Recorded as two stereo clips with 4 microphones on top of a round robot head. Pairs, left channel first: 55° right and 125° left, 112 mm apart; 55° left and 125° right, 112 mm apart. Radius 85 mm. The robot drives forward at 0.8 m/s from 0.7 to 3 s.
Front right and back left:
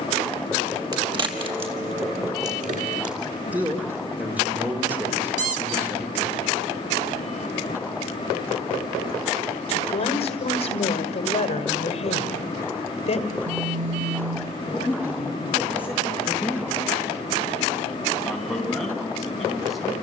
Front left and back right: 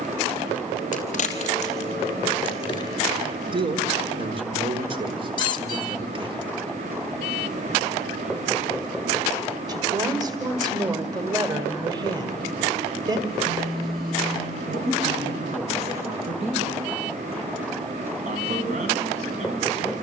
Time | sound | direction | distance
0.9 | a crack | 65° left | 2 m
3.5 | a man speaking | 160° right | 2 m
5.4 | a squeak | 105° left | 0.7 m
9.7 | a woman speaking | 75° right | 2.0 m
13.3 | a phone buzzing | 140° left | 1.7 m
14.7 | a woman speaking | 160° right | 6.5 m
18.2 | a man speaking | 145° right | 4 m